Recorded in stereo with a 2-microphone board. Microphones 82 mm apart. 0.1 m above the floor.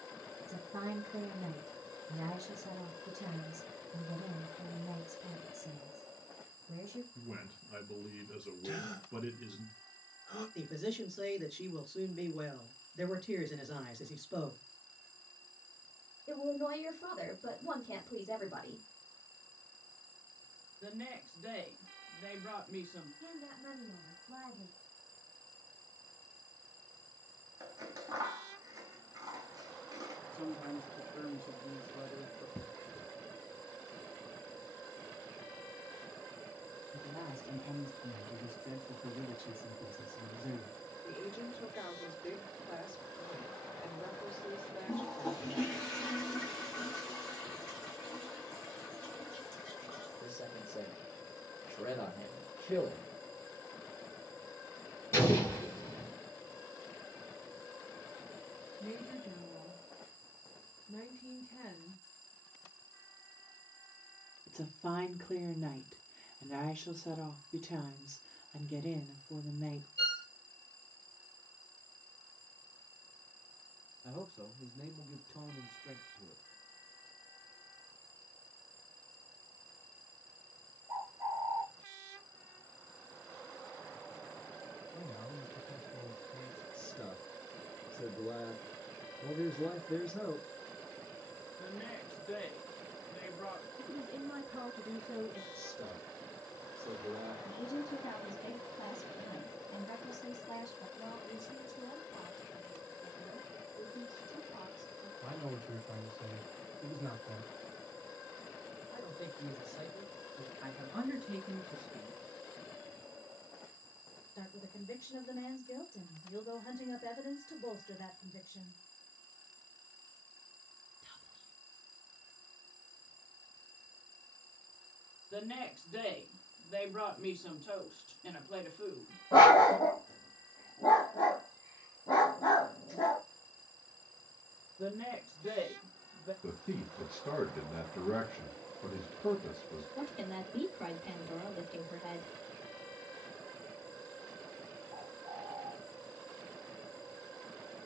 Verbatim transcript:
It's a fine clear night, and I shall set off betimes and get in before the night's packet sails. Where's your... Went, I believe, as a wig, but it isn't. The physicians say that she will soon be well. There were tears in his eyes as he spoke. It will annoy your father, but one can't please everybody. The next day, they brought me some... Hand that money over, gladly. Sometimes it burns a huge letter. At last, an end came to this dreadful frivolity some princesses observed. The agent took out his big clasp knife and recklessly slashed through the neck. The second said, tread on him, kill him. Major General, nineteen ten. It's a fine clear night, and I shall set off betimes and get in afore the night. I hope so. His name will give tone and strength to it. By now, Mister Passmore's face stuffed. Said the lad, while there's life, there's hope. The next day, they brought... If it was in my power to do so, if... Stuffed. Said the lad. The agent took out his big clasp knife and recklessly slashed through. Well, is he twelve pox a day, governor? It beats two pox a... I know what you were trying to say. He was not that. I don't think he is a cipher. So I have undertaken to speak. Start with a conviction of the man's guilt, and you'll go hunting up evidence to bolster that conviction. The next day, they brought me some toast and a plate of food. The next day, the... The thief had started in that direction, but his purpose was... What can that be? Cried Pandora, lifting her head.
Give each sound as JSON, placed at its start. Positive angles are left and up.
{"t": 0.4, "sound": "a woman speaking", "side_deg": -45, "distance_m": 1.7}
{"t": 7.2, "sound": "a man speaking", "side_deg": -15, "distance_m": 1.4}
{"t": 8.6, "sound": "a gasp", "side_deg": 60, "distance_m": 1.7}
{"t": 10.6, "sound": "a man speaking", "side_deg": 0, "distance_m": 2.0}
{"t": 16.3, "sound": "a woman speaking", "side_deg": 35, "distance_m": 2.0}
{"t": 20.8, "sound": "a woman speaking", "side_deg": -20, "distance_m": 2.0}
{"t": 23.2, "sound": "a woman speaking", "side_deg": -25, "distance_m": 1.9}
{"t": 27.6, "sound": "scissors", "side_deg": -45, "distance_m": 1.1}
{"t": 30.3, "sound": "a man speaking", "side_deg": -25, "distance_m": 1.8}
{"t": 32.5, "sound": "an explosion", "side_deg": 10, "distance_m": 0.7}
{"t": 36.9, "sound": "a man speaking", "side_deg": -30, "distance_m": 2.5}
{"t": 41.0, "sound": "a woman speaking", "side_deg": 10, "distance_m": 2.5}
{"t": 44.9, "sound": "a toilet flushing", "side_deg": 10, "distance_m": 2.0}
{"t": 50.2, "sound": "a man speaking", "side_deg": 30, "distance_m": 1.9}
{"t": 55.1, "sound": "an explosion", "side_deg": 35, "distance_m": 2.5}
{"t": 58.8, "sound": "a woman speaking", "side_deg": 25, "distance_m": 1.7}
{"t": 64.5, "sound": "a woman speaking", "side_deg": 5, "distance_m": 2.0}
{"t": 70.0, "sound": "a violin", "side_deg": 40, "distance_m": 2.0}
{"t": 74.0, "sound": "a man speaking", "side_deg": -5, "distance_m": 2.5}
{"t": 80.9, "sound": "a bird", "side_deg": -35, "distance_m": 1.1}
{"t": 84.9, "sound": "a man speaking", "side_deg": 35, "distance_m": 3.0}
{"t": 86.7, "sound": "a man speaking", "side_deg": 15, "distance_m": 1.1}
{"t": 91.6, "sound": "a woman speaking", "side_deg": 15, "distance_m": 1.6}
{"t": 93.8, "sound": "a woman speaking", "side_deg": -15, "distance_m": 1.5}
{"t": 95.5, "sound": "a man speaking", "side_deg": -35, "distance_m": 2.0}
{"t": 97.5, "sound": "a woman speaking", "side_deg": 55, "distance_m": 2.5}
{"t": 101.0, "sound": "a woman speaking", "side_deg": 45, "distance_m": 2.5}
{"t": 105.2, "sound": "a man speaking", "side_deg": -20, "distance_m": 2.0}
{"t": 108.9, "sound": "a man speaking", "side_deg": 55, "distance_m": 3.0}
{"t": 110.6, "sound": "a man speaking", "side_deg": -15, "distance_m": 1.3}
{"t": 114.3, "sound": "a woman speaking", "side_deg": 40, "distance_m": 2.5}
{"t": 121.0, "sound": "whispering", "side_deg": 10, "distance_m": 1.6}
{"t": 125.3, "sound": "a woman speaking", "side_deg": 15, "distance_m": 2.5}
{"t": 129.3, "sound": "a dog barking", "side_deg": 65, "distance_m": 2.5}
{"t": 134.8, "sound": "a woman speaking", "side_deg": -35, "distance_m": 1.5}
{"t": 136.4, "sound": "a man speaking", "side_deg": 15, "distance_m": 1.5}
{"t": 139.9, "sound": "a woman speaking", "side_deg": 5, "distance_m": 2.5}
{"t": 144.9, "sound": "a bird", "side_deg": -55, "distance_m": 1.3}